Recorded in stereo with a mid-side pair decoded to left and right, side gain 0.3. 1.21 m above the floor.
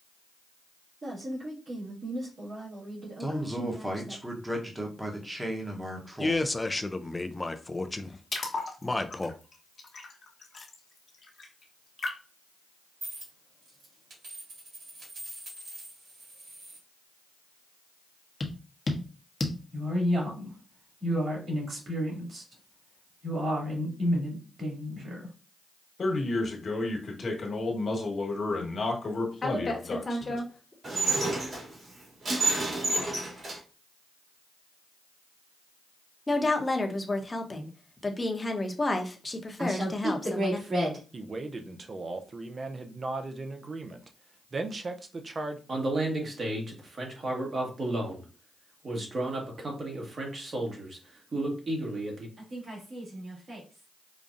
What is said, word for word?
Thus, in the great game of municipal rivalry, did Some zoophytes were dredged up by the chain of our troll. Yes, I should have made my fortune. My paw. You are young. You are inexperienced. You are in imminent danger. Thirty years ago, you could take an old muzzleloader and knock over plenty of ducks. Sancho. No doubt Leonard was worth helping, but being Henry's wife, she preferred to help the great Fred. He waited until all three men had nodded in agreement, then checked the chart. On the landing stage at the French harbor of Boulogne was drawn up a company of French soldiers who looked eagerly at the... I think I see it in your face.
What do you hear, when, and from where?
1.0 s a woman speaking: 65° right, 2 m
3.2 s a man speaking: 10° right, 1.1 m
6.2 s a man speaking: 20° left, 0.6 m
8.3 s a splash: 55° left, 1.3 m
13.0 s a dropped coin: 70° right, 3 m
18.4 s tapping: 45° left, 1.1 m
19.7 s a woman speaking: 55° right, 3 m
26.0 s a man speaking: 55° left, 1.5 m
29.4 s a woman speaking: 35° left, 1.2 m
30.8 s dishes clattering: 60° right, 2 m
36.3 s a woman speaking: 25° left, 1.0 m
39.6 s a woman speaking: 65° right, 2.5 m
41.1 s a man speaking: 50° right, 0.7 m
45.7 s a man speaking: 55° right, 1.6 m
52.4 s a woman speaking: 65° right, 2 m